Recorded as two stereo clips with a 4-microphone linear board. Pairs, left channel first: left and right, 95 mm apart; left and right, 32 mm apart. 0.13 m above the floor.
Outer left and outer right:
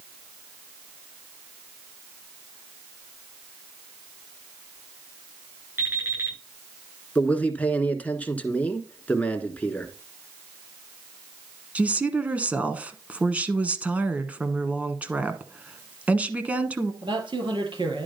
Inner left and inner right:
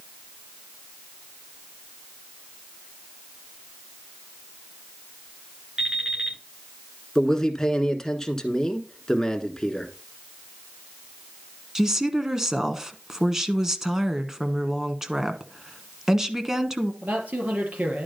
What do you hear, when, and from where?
5.8 s an alarm clock: 25° right (ahead or behind), 7.5 m
7.2 s a man speaking: 15° left (ahead or behind), 1.3 m
11.8 s a woman speaking: 15° right (ahead or behind), 1.1 m
17.0 s a man speaking: 55° right (ahead or behind), 3.5 m